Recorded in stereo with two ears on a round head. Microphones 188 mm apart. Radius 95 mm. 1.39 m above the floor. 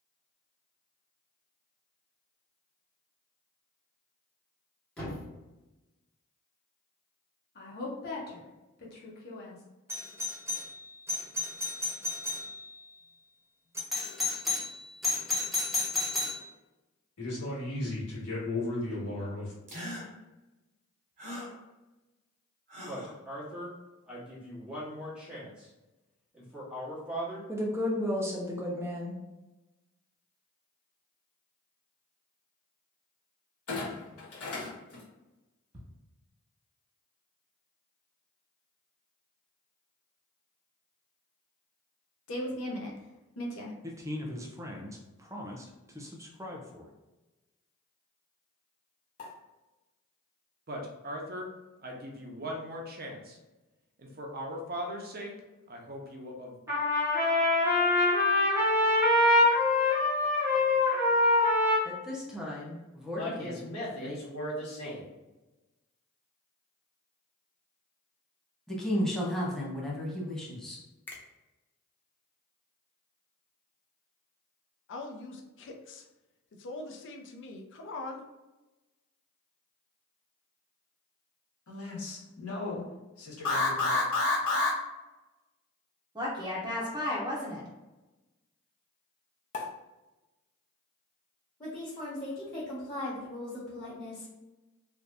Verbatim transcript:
It is not easy to get over the alarm of But, Arthur, I give you one more chance. And for our Father, For the good wills of the good man. Stay with me a minute. Mitya. Fifteen of his friends promised to subscribe for it. But, Arthur, I give you one more chance. And for our Father's sake, I hope you will... Av- At this time, Vortigern... But his methods were the same. The king shall have them whenever he wishes. I'll use kicks. It's all the same to me. Come on. Alas, no, Sister Gabrielle. Lucky I passed by, wasn't it? With these forms, they think they comply with rules of politeness.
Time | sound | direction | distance
5.0 | a thud | 5° left (ahead or behind) | 1.4 m
7.5 | a woman speaking | 45° left (ahead or behind) | 1.1 m
9.9 | a doorbell | 10° right (ahead or behind) | 1.1 m
13.9 | a doorbell | centre (ahead or behind) | 0.7 m
17.2 | a man speaking | 75° left (ahead or behind) | 1.9 m
19.7 | a gasp | 40° right (ahead or behind) | 1.6 m
22.9 | a woman speaking | 5° right (ahead or behind) | 1.3 m
27.5 | a woman speaking | 10° right (ahead or behind) | 0.6 m
33.7 | a clunk | 85° left | 1.6 m
35.7 | ticking | 35° right (ahead or behind) | 1.2 m
42.3 | a woman speaking | 70° left (ahead or behind) | 0.9 m
43.8 | a man speaking | 15° right (ahead or behind) | 0.5 m
49.2 | a pop | 35° left (ahead or behind) | 1.6 m
50.7 | a woman speaking | 50° right (ahead or behind) | 0.7 m
56.7 | a trumpet | 10° right (ahead or behind) | 1.3 m
61.9 | a woman speaking | 5° right (ahead or behind) | 0.7 m
63.2 | a man speaking | 70° left (ahead or behind) | 1.7 m
68.7 | a woman speaking | 5° left (ahead or behind) | 1.0 m
71.1 | a finger snap | 10° left (ahead or behind) | 0.7 m
74.9 | a woman speaking | 65° left (ahead or behind) | 0.6 m
81.7 | a man speaking | 80° left | 1.6 m
83.5 | an alarm | 75° left (ahead or behind) | 1.8 m
86.2 | a woman speaking | 20° right (ahead or behind) | 0.7 m
89.5 | a pop | 35° left (ahead or behind) | 0.6 m
91.6 | a woman speaking | 25° left (ahead or behind) | 1.0 m